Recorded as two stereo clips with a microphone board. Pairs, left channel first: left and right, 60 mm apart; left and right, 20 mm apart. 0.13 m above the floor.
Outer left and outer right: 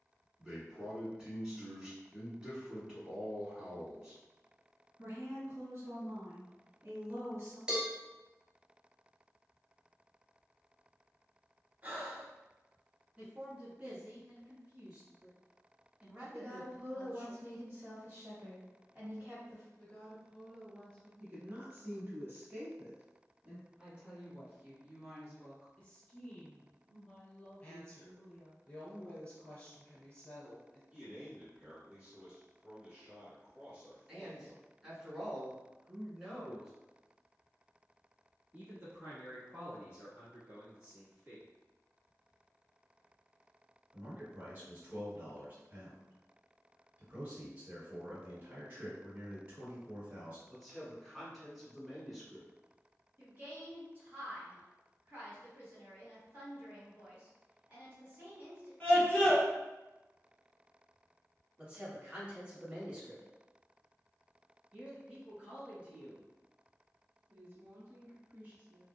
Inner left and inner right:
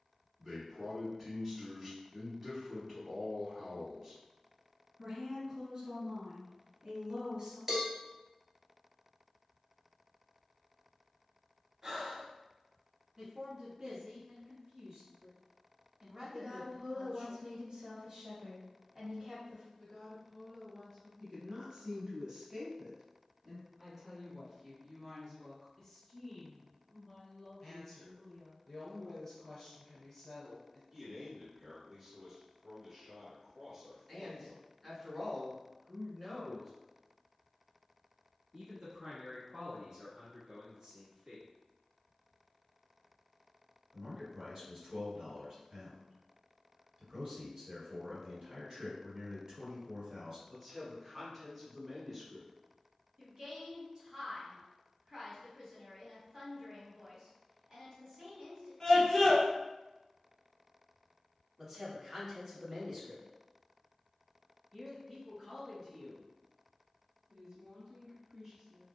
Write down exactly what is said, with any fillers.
They prodded teamsters, indifferent to all howls. Her hand closed on mine. A low sigh. They formed a busy and confused group. And the god Apollo once made himself a shepherd, and he kept the... The god Apollo once... He could not seem to escape it. And I tell you what, Hugh, you might as well... Esteem, my lovely Answer. Julia. The only way this question can be settled... He had aimed, apparently, so as to throw the shot across our face. And, after all, who knows? Even the primary qualities are undergoing the same fate. The market price was twelve dollars a pound. The proceeds, therefore, of the entire trip were nearly twenty-four thousand dollars. Let's have the contents of the manuscript. You gain time, cries the prisoner in a thundering voice, and at the same instant... Let's have the contents of the manuscript. Hear the people calling to you. It is wanting capriciousness.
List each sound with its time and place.
0.4 s a man speaking: 10° right (ahead or behind), 1.5 m
5.0 s a woman speaking: 40° right (ahead or behind), 2.0 m
7.7 s a cowbell: 15° right (ahead or behind), 0.9 m
11.8 s breathing: 30° right (ahead or behind), 0.6 m
13.2 s a man speaking: 20° right (ahead or behind), 1.5 m
16.3 s a woman speaking: 30° right (ahead or behind), 1.8 m
19.8 s a woman speaking: 15° left (ahead or behind), 1.2 m
21.2 s a woman speaking: 40° right (ahead or behind), 1.3 m
23.8 s a woman speaking: 20° right (ahead or behind), 1.6 m
25.8 s a woman speaking: 25° left (ahead or behind), 1.3 m
27.6 s a woman speaking: 20° left (ahead or behind), 1.4 m
30.9 s a man speaking: 20° right (ahead or behind), 1.8 m
34.1 s a man speaking: 5° right (ahead or behind), 1.1 m
38.5 s a man speaking: 20° right (ahead or behind), 1.2 m
43.9 s a man speaking: 35° right (ahead or behind), 1.9 m
50.5 s a man speaking: centre (ahead or behind), 1.1 m
53.2 s a woman speaking: 40° right (ahead or behind), 2.0 m
58.8 s a scream: 20° left (ahead or behind), 1.5 m
61.6 s a man speaking: 25° right (ahead or behind), 1.6 m
64.7 s a man speaking: 20° right (ahead or behind), 1.3 m
67.3 s a woman speaking: 30° right (ahead or behind), 1.7 m